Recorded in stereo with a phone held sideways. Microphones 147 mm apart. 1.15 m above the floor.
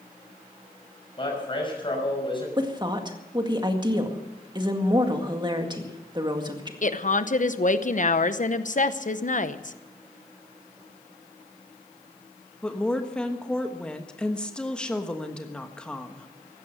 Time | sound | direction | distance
1.2 | a man speaking | 30° left (ahead or behind) | 5.5 m
2.6 | a woman speaking | 30° right (ahead or behind) | 1.9 m
6.8 | a woman speaking | 55° left (ahead or behind) | 0.8 m
12.6 | a woman speaking | 5° left (ahead or behind) | 1.3 m